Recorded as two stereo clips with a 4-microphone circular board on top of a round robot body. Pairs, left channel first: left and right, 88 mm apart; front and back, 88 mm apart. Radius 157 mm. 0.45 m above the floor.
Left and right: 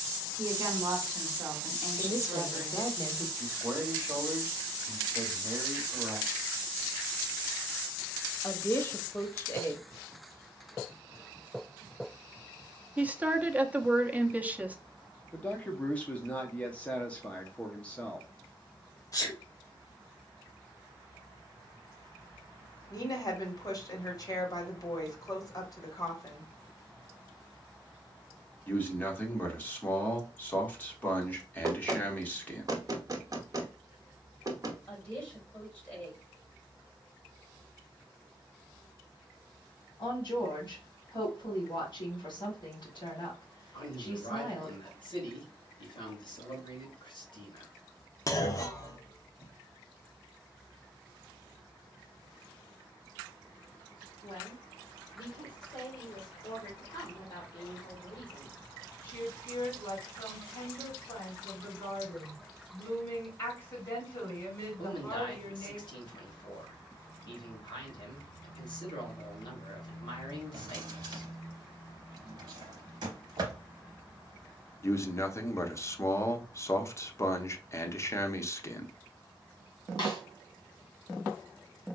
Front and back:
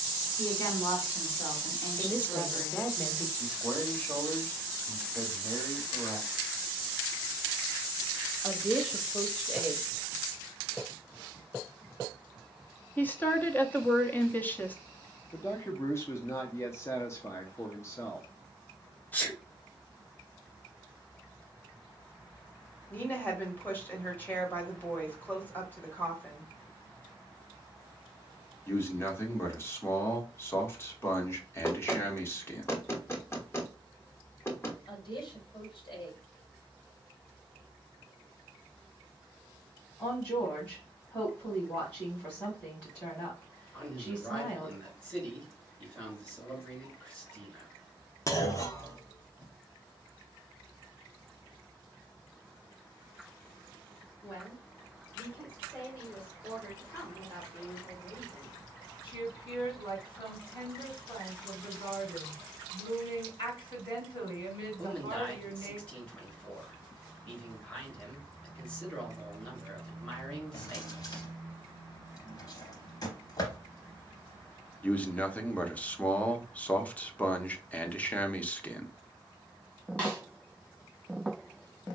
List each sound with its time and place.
0.4 s a woman speaking: 45° right, 1.4 m
2.0 s a woman speaking: 60° left, 1.1 m
3.4 s a man speaking: 50° right, 1.7 m
8.4 s a woman speaking: 90° left, 1.2 m
13.0 s a woman speaking: 40° right, 0.8 m
15.3 s a man speaking: 25° left, 0.8 m
19.1 s a sneeze: 65° left, 1.0 m
22.9 s a woman speaking: 65° left, 1.6 m
28.7 s a man speaking: 35° left, 1.4 m
31.6 s knocking: 55° right, 1.0 m
34.9 s a woman speaking: 25° left, 2 m
40.0 s a woman speaking: 65° left, 2.5 m
43.7 s a man speaking: 70° left, 2.5 m
48.3 s a clunk: 45° left, 0.8 m
54.2 s a woman speaking: 55° left, 1.7 m
59.0 s a woman speaking: 30° left, 2.5 m
64.8 s a man speaking: 70° left, 2.5 m
70.5 s a drawer: 50° right, 0.6 m
74.8 s a man speaking: 60° left, 0.8 m
80.0 s a snare drum: 70° left, 1.7 m